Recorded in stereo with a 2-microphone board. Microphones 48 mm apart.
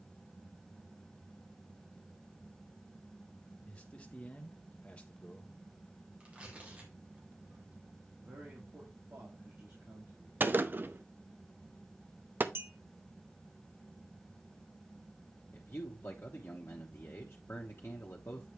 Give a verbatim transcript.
Is this the end? Asked the girl. A very important thought has just come to me. If you, like other young men of the age, burn the candle at both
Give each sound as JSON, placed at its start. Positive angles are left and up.
{"t": 3.7, "sound": "a man speaking", "side_deg": 20, "distance_m": 0.9}
{"t": 6.2, "sound": "tearing paper", "side_deg": -25, "distance_m": 2.5}
{"t": 8.2, "sound": "a man speaking", "side_deg": -45, "distance_m": 2.5}
{"t": 10.4, "sound": "a gunshot", "side_deg": -40, "distance_m": 0.6}
{"t": 12.6, "sound": "a clink", "side_deg": -50, "distance_m": 1.0}
{"t": 15.5, "sound": "a man speaking", "side_deg": 50, "distance_m": 1.1}